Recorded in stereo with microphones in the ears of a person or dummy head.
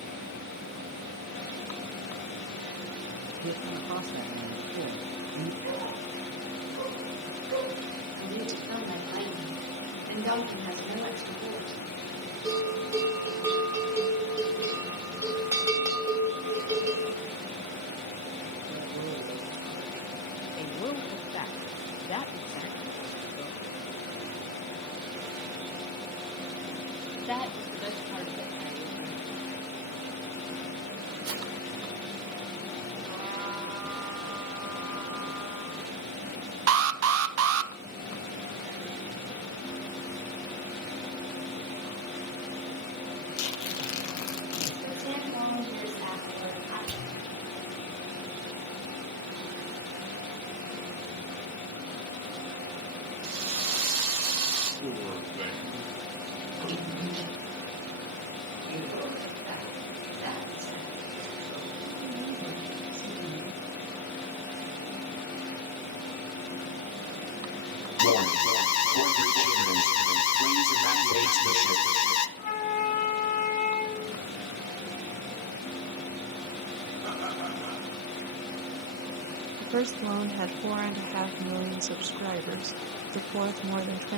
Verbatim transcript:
You come across that in the field. I need to fill that lane, and Duncan has no extra water. A world of facts. That exactly. That is the best part of it, Harry. The first loan had four and a half million subscribers, the fourth more than twenty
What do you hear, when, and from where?
3.4 s a man speaking: 75° right (ahead or behind), 0.6 m
5.6 s a dog barking: 80° right, 7.5 m
8.2 s a woman speaking: 70° right (ahead or behind), 4 m
12.4 s a bell: 15° right (ahead or behind), 3.5 m
18.7 s a man speaking: 50° right (ahead or behind), 0.8 m
20.6 s a man speaking: 30° left (ahead or behind), 0.5 m
27.3 s a woman speaking: 5° left (ahead or behind), 2.5 m
31.2 s a whoosh: 75° right (ahead or behind), 3.5 m
33.1 s a trumpet: 50° right (ahead or behind), 3.5 m
36.7 s an alarm: 75° right (ahead or behind), 0.9 m
43.4 s tearing paper: 75° left (ahead or behind), 1.0 m
44.8 s a woman speaking: 70° right (ahead or behind), 7.5 m
46.9 s a pop: 70° right (ahead or behind), 9 m
53.2 s a drill: 80° right, 9 m
54.8 s a man speaking: 35° right (ahead or behind), 3 m
56.4 s a drawer: 85° right, 9.5 m
58.7 s a man speaking: 70° right (ahead or behind), 4.5 m
61.8 s a woman speaking: 80° right, 8.5 m
68.0 s an alarm: 80° left, 0.7 m
72.4 s a flute: 45° left (ahead or behind), 0.6 m
77.0 s laughter: 85° right, 4.5 m
79.6 s a woman speaking: 50° right (ahead or behind), 0.5 m